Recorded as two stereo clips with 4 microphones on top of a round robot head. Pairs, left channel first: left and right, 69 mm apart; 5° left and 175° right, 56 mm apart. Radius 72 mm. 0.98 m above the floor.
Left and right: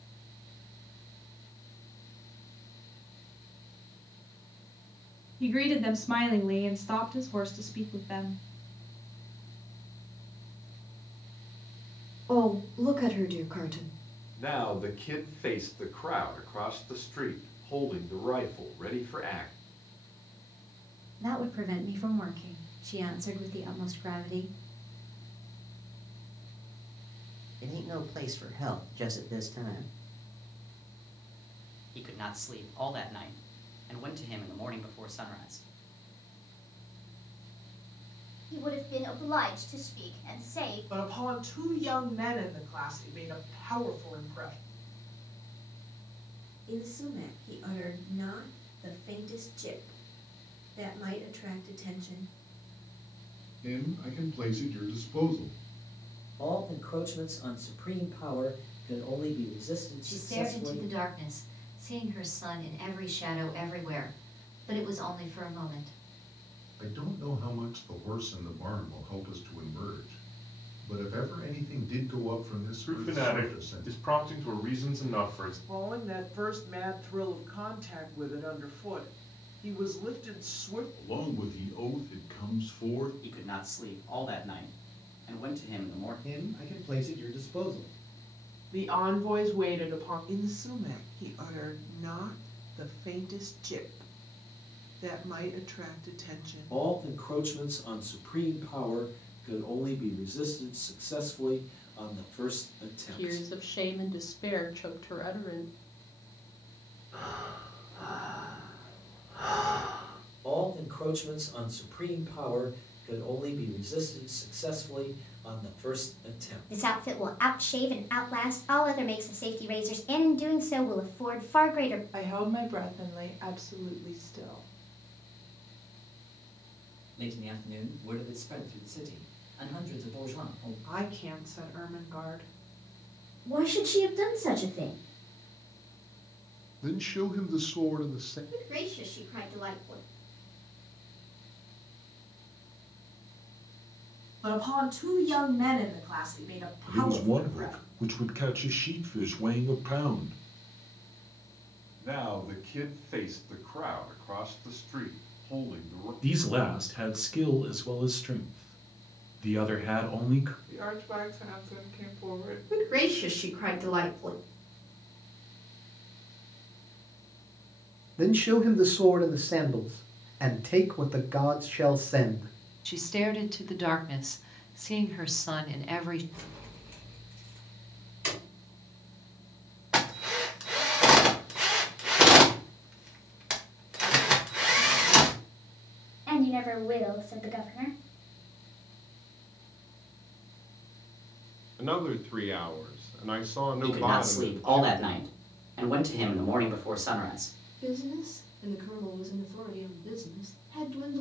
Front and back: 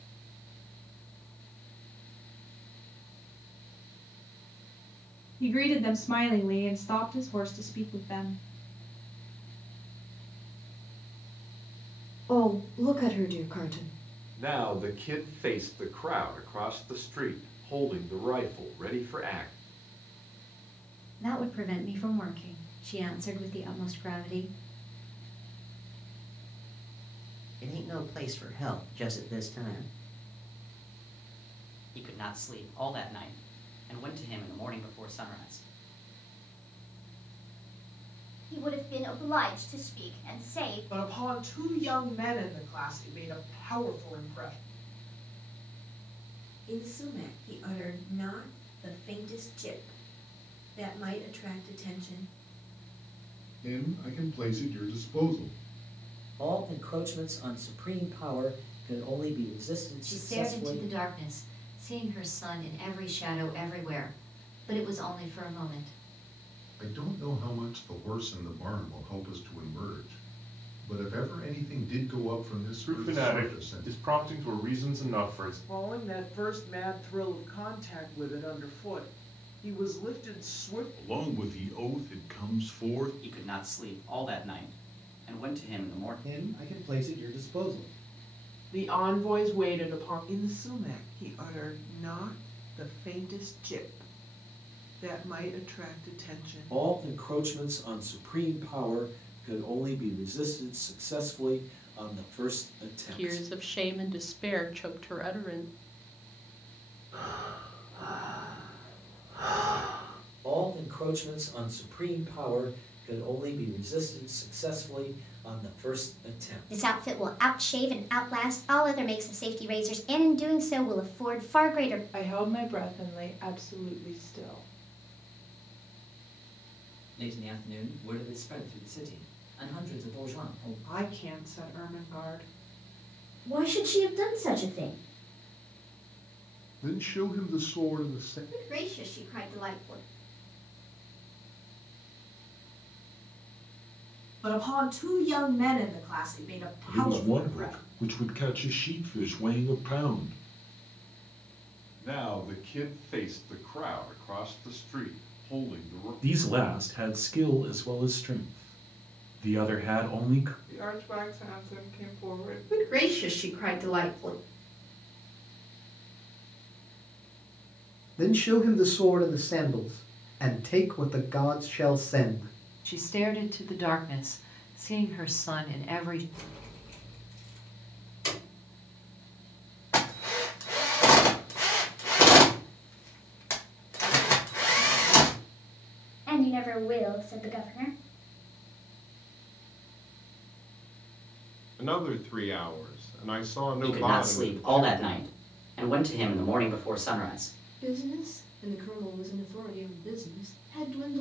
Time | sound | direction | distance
5.4 | a woman speaking | 5° right | 1.0 m
12.3 | a woman speaking | 25° right | 1.0 m
14.4 | a man speaking | 145° left | 0.8 m
21.2 | a woman speaking | 70° right | 0.6 m
27.6 | a man speaking | 80° right | 0.5 m
31.9 | a man speaking | 5° right | 0.8 m
38.5 | a woman speaking | 55° left | 0.8 m
40.9 | a woman speaking | 45° right | 1.5 m
46.7 | a woman speaking | 70° right | 1.4 m
53.6 | a man speaking | 30° right | 1.5 m
56.4 | a man speaking | 145° left | 0.8 m
60.0 | a woman speaking | 95° right | 1.6 m
66.8 | a man speaking | 90° right | 1.3 m
72.9 | a man speaking | straight behind | 0.6 m
75.7 | a woman speaking | 35° right | 1.4 m
81.0 | a man speaking | 95° left | 0.6 m
83.2 | a man speaking | 105° left | 1.1 m
86.2 | a man speaking | straight behind | 0.5 m
88.7 | a woman speaking | 90° right | 1.6 m
90.3 | a woman speaking | 110° right | 0.6 m
96.7 | a man speaking | 150° left | 0.9 m
103.1 | a woman speaking | 95° left | 0.5 m
107.1 | breathing | 175° right | 1.0 m
110.4 | a man speaking | 175° left | 1.1 m
116.7 | a woman speaking | 80° left | 0.7 m
122.1 | a woman speaking | 70° right | 0.8 m
127.2 | a man speaking | 75° right | 1.6 m
130.8 | a woman speaking | 20° right | 0.8 m
133.4 | a woman speaking | 120° right | 0.9 m
136.8 | a man speaking | 5° left | 0.5 m
138.5 | a woman speaking | 85° right | 1.2 m
144.4 | a woman speaking | 90° right | 1.7 m
146.9 | a man speaking | 45° right | 0.6 m
152.0 | a man speaking | 75° right | 1.1 m
156.2 | a man speaking | 170° right | 0.6 m
160.7 | a woman speaking | 40° right | 1.2 m
162.7 | a woman speaking | 80° right | 1.5 m
168.2 | a man speaking | 40° right | 0.6 m
172.8 | a woman speaking | 5° left | 0.6 m
176.3 | keys jangling | 30° right | 1.3 m
179.9 | a drill | 15° right | 1.0 m
186.3 | a woman speaking | 45° right | 1.2 m
191.8 | a man speaking | 45° right | 0.6 m
193.8 | a man speaking | 65° right | 1.3 m
197.8 | a woman speaking | 95° right | 1.4 m